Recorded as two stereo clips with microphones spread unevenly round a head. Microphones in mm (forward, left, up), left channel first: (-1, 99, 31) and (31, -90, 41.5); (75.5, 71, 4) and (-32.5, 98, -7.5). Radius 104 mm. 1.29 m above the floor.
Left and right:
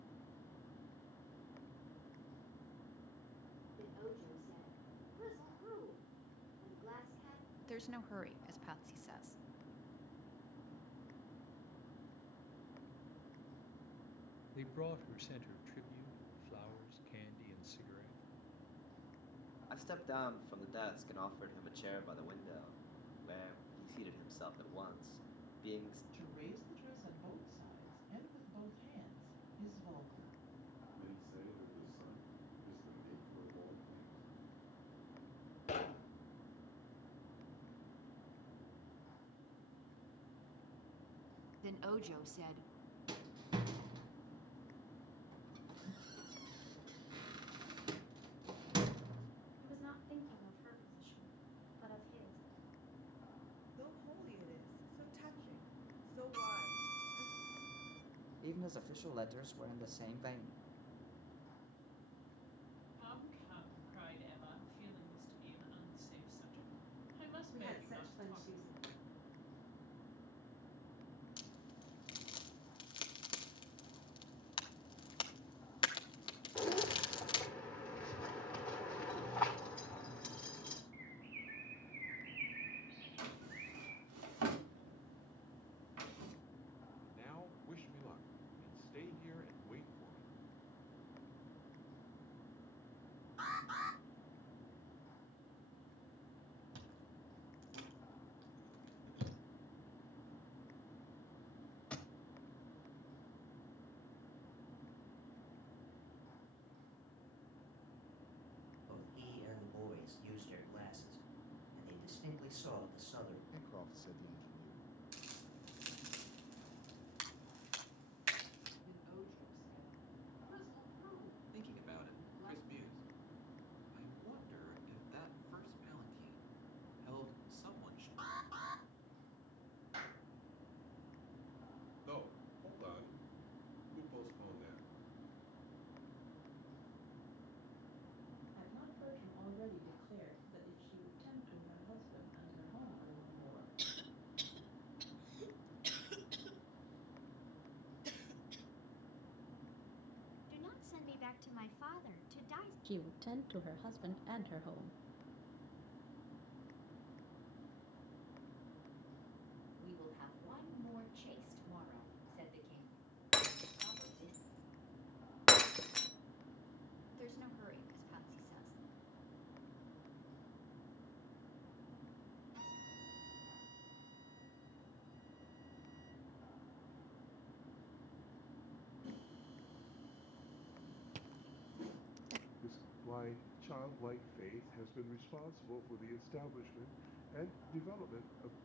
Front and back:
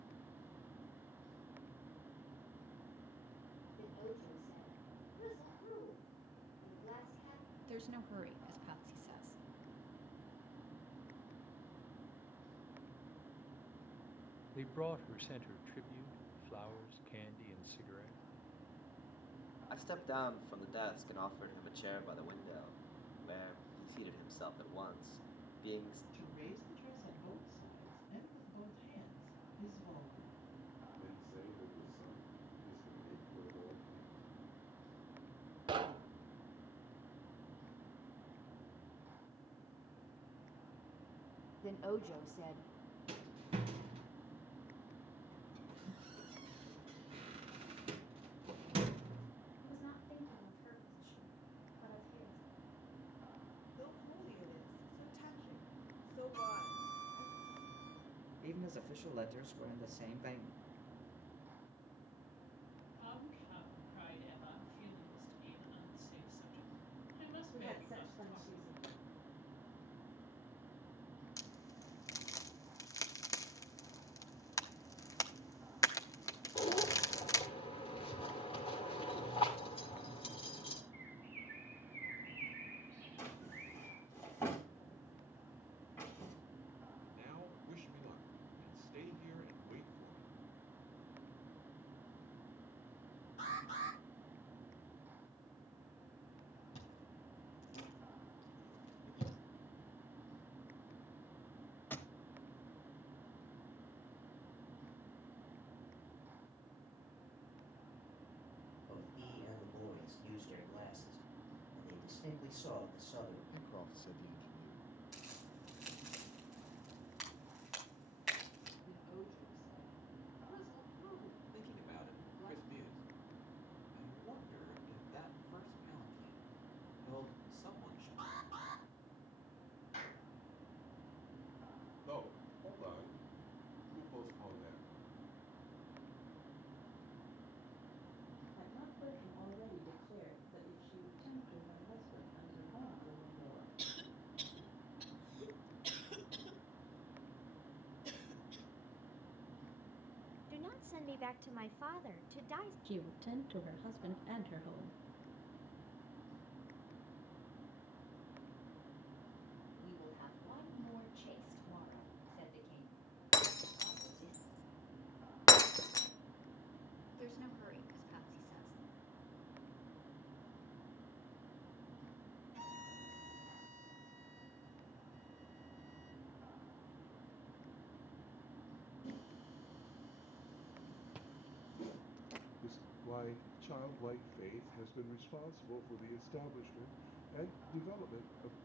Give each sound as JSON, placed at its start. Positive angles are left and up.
{"t": 3.8, "sound": "a woman speaking", "azimuth_deg": -10, "distance_m": 4.0}
{"t": 7.6, "sound": "a woman speaking", "azimuth_deg": -170, "distance_m": 0.8}
{"t": 14.6, "sound": "a man speaking", "azimuth_deg": 65, "distance_m": 0.8}
{"t": 19.7, "sound": "a man speaking", "azimuth_deg": 30, "distance_m": 1.8}
{"t": 26.1, "sound": "a woman speaking", "azimuth_deg": -25, "distance_m": 9.0}
{"t": 31.0, "sound": "a man speaking", "azimuth_deg": -95, "distance_m": 3.5}
{"t": 35.7, "sound": "knocking", "azimuth_deg": 145, "distance_m": 0.5}
{"t": 41.6, "sound": "a woman speaking", "azimuth_deg": -95, "distance_m": 0.9}
{"t": 43.1, "sound": "a rattle", "azimuth_deg": -150, "distance_m": 1.0}
{"t": 49.6, "sound": "a woman speaking", "azimuth_deg": -60, "distance_m": 6.0}
{"t": 53.8, "sound": "a woman speaking", "azimuth_deg": -35, "distance_m": 3.0}
{"t": 56.3, "sound": "a violin", "azimuth_deg": -85, "distance_m": 1.2}
{"t": 58.4, "sound": "a man speaking", "azimuth_deg": -150, "distance_m": 1.0}
{"t": 63.0, "sound": "a woman speaking", "azimuth_deg": -25, "distance_m": 9.0}
{"t": 67.5, "sound": "a woman speaking", "azimuth_deg": -120, "distance_m": 3.0}
{"t": 68.8, "sound": "a pop", "azimuth_deg": -50, "distance_m": 3.0}
{"t": 71.4, "sound": "a crack", "azimuth_deg": 35, "distance_m": 1.1}
{"t": 76.5, "sound": "a zipper", "azimuth_deg": 15, "distance_m": 2.5}
{"t": 80.9, "sound": "a bird", "azimuth_deg": -120, "distance_m": 2.0}
{"t": 83.2, "sound": "a drawer", "azimuth_deg": -90, "distance_m": 2.0}
{"t": 87.0, "sound": "a man speaking", "azimuth_deg": -175, "distance_m": 1.4}
{"t": 93.4, "sound": "an alarm", "azimuth_deg": -45, "distance_m": 10.0}
{"t": 96.8, "sound": "chewing", "azimuth_deg": -60, "distance_m": 3.0}
{"t": 101.9, "sound": "a thud", "azimuth_deg": 15, "distance_m": 1.1}
{"t": 108.9, "sound": "a man speaking", "azimuth_deg": -80, "distance_m": 6.0}
{"t": 113.5, "sound": "a man speaking", "azimuth_deg": 30, "distance_m": 1.1}
{"t": 115.1, "sound": "a crack", "azimuth_deg": -105, "distance_m": 3.5}
{"t": 118.8, "sound": "a woman speaking", "azimuth_deg": -80, "distance_m": 8.0}
{"t": 121.5, "sound": "a man speaking", "azimuth_deg": -90, "distance_m": 3.0}
{"t": 128.2, "sound": "an alarm", "azimuth_deg": -150, "distance_m": 2.0}
{"t": 129.9, "sound": "a clap", "azimuth_deg": -20, "distance_m": 7.0}
{"t": 132.1, "sound": "a man speaking", "azimuth_deg": -120, "distance_m": 3.5}
{"t": 138.6, "sound": "a woman speaking", "azimuth_deg": -85, "distance_m": 4.5}
{"t": 143.8, "sound": "a cough", "azimuth_deg": -130, "distance_m": 2.0}
{"t": 150.5, "sound": "a woman speaking", "azimuth_deg": 90, "distance_m": 1.0}
{"t": 152.8, "sound": "a woman speaking", "azimuth_deg": -150, "distance_m": 1.1}
{"t": 159.7, "sound": "a woman speaking", "azimuth_deg": -40, "distance_m": 7.0}
{"t": 163.3, "sound": "breaking glass", "azimuth_deg": 10, "distance_m": 0.8}
{"t": 167.1, "sound": "a woman speaking", "azimuth_deg": -140, "distance_m": 3.0}
{"t": 172.5, "sound": "a violin", "azimuth_deg": -150, "distance_m": 1.3}
{"t": 179.0, "sound": "a whoosh", "azimuth_deg": -25, "distance_m": 3.0}
{"t": 181.2, "sound": "chewing", "azimuth_deg": -120, "distance_m": 0.6}
{"t": 182.6, "sound": "a man speaking", "azimuth_deg": 20, "distance_m": 1.0}